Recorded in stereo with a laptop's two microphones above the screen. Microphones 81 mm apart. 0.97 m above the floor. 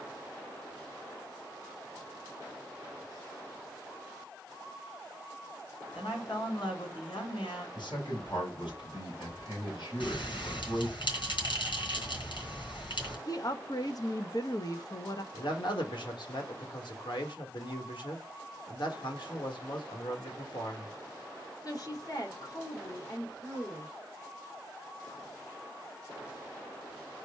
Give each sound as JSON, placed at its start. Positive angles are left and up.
{"t": 6.0, "sound": "a woman speaking", "side_deg": 80, "distance_m": 4.5}
{"t": 7.8, "sound": "a man speaking", "side_deg": 75, "distance_m": 4.0}
{"t": 10.0, "sound": "a bell", "side_deg": 80, "distance_m": 3.5}
{"t": 13.3, "sound": "a woman speaking", "side_deg": 50, "distance_m": 0.8}
{"t": 15.3, "sound": "a man speaking", "side_deg": 70, "distance_m": 2.5}
{"t": 21.6, "sound": "a woman speaking", "side_deg": 50, "distance_m": 2.5}